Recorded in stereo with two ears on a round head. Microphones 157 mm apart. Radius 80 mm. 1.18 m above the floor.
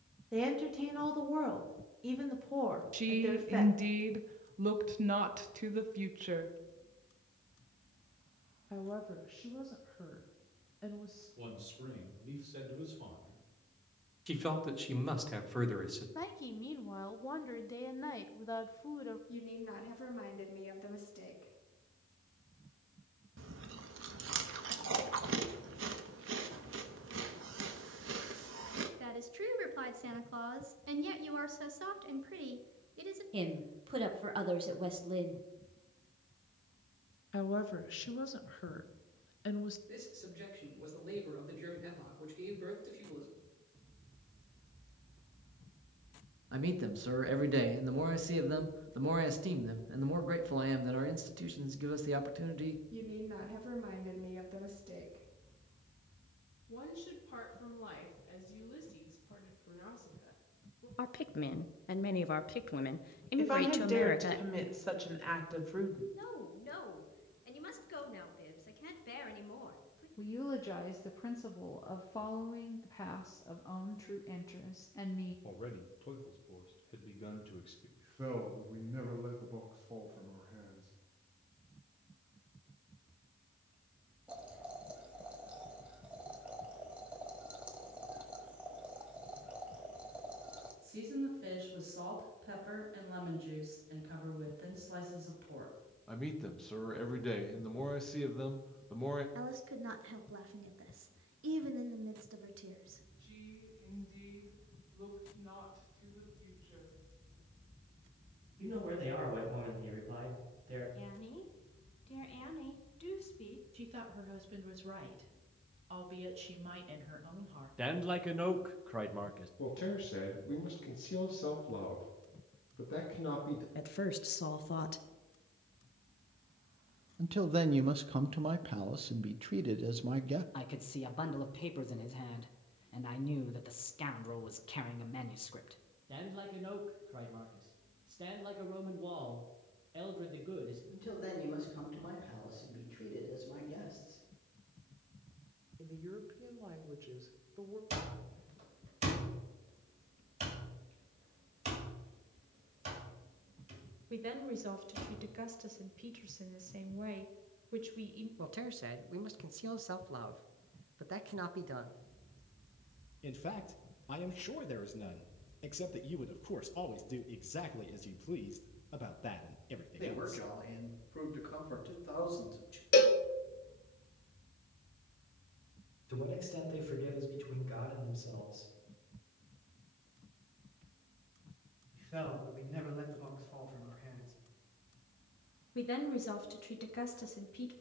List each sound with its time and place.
0.3 s a woman speaking: 5° right (ahead or behind), 1.8 m
2.9 s a woman speaking: 45° right (ahead or behind), 0.8 m
8.7 s a woman speaking: 5° left (ahead or behind), 1.0 m
11.4 s a man speaking: 40° right (ahead or behind), 3 m
14.3 s a man speaking: centre (ahead or behind), 1.6 m
16.1 s a woman speaking: 20° left (ahead or behind), 0.9 m
19.3 s a woman speaking: 80° left, 2 m
23.4 s chewing: 85° right, 0.8 m
29.0 s a woman speaking: 70° right (ahead or behind), 0.9 m
33.3 s a woman speaking: 30° right (ahead or behind), 1.0 m
37.3 s a woman speaking: 80° left, 0.8 m
39.9 s a man speaking: 50° right (ahead or behind), 4 m
46.5 s a man speaking: 70° right (ahead or behind), 1.0 m
52.9 s a woman speaking: 30° right (ahead or behind), 1.7 m
56.7 s a woman speaking: 75° left (ahead or behind), 1.6 m
61.0 s a woman speaking: 55° left (ahead or behind), 0.6 m
63.4 s a woman speaking: centre (ahead or behind), 1.9 m
66.1 s a woman speaking: 60° left (ahead or behind), 1.5 m
70.2 s a woman speaking: 20° left (ahead or behind), 0.7 m
75.4 s a man speaking: 35° left (ahead or behind), 1.0 m
78.0 s a man speaking: 15° right (ahead or behind), 1.3 m
84.3 s boiling: 5° right (ahead or behind), 1.3 m
90.8 s a woman speaking: 55° right (ahead or behind), 2.5 m
96.1 s a man speaking: 5° left (ahead or behind), 1.2 m
99.3 s a woman speaking: 80° right, 1.2 m
103.2 s a woman speaking: 25° right (ahead or behind), 5.5 m
108.6 s a man speaking: 45° right (ahead or behind), 4 m
111.0 s a woman speaking: 35° left (ahead or behind), 1.6 m
113.7 s a woman speaking: 35° right (ahead or behind), 1.6 m
117.8 s a man speaking: 5° right (ahead or behind), 0.9 m
119.6 s a man speaking: 70° left (ahead or behind), 1.5 m
123.8 s a woman speaking: 55° left (ahead or behind), 0.7 m
127.2 s a man speaking: 30° right (ahead or behind), 0.5 m
130.5 s a man speaking: 30° left (ahead or behind), 0.8 m
136.1 s a man speaking: 25° right (ahead or behind), 1.2 m
140.9 s a man speaking: 45° left (ahead or behind), 3.5 m
145.8 s a woman speaking: 20° right (ahead or behind), 1.4 m
147.9 s an alarm clock: 40° right (ahead or behind), 2 m
154.1 s a woman speaking: 50° right (ahead or behind), 1.2 m
158.4 s a man speaking: 75° right (ahead or behind), 0.7 m
163.2 s a man speaking: 40° left (ahead or behind), 0.8 m
170.0 s a man speaking: 60° left (ahead or behind), 2.5 m
172.9 s a cowbell: 55° left (ahead or behind), 0.9 m
176.1 s a man speaking: 80° left, 4 m
181.9 s a man speaking: 5° right (ahead or behind), 6 m
185.8 s a woman speaking: 65° left (ahead or behind), 1.5 m